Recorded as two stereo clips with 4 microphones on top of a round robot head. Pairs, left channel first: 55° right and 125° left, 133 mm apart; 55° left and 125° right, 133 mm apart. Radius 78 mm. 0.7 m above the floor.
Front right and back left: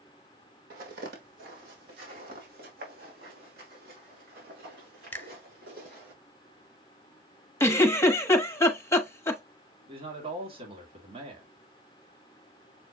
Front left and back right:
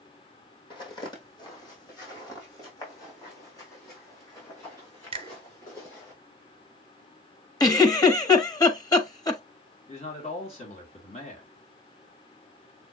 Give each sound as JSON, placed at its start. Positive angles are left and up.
{"t": 0.7, "sound": "footsteps", "azimuth_deg": 110, "distance_m": 1.8}
{"t": 5.1, "sound": "a finger snap", "azimuth_deg": -120, "distance_m": 0.7}
{"t": 7.6, "sound": "a giggle", "azimuth_deg": 5, "distance_m": 1.1}
{"t": 9.9, "sound": "a man speaking", "azimuth_deg": 85, "distance_m": 2.5}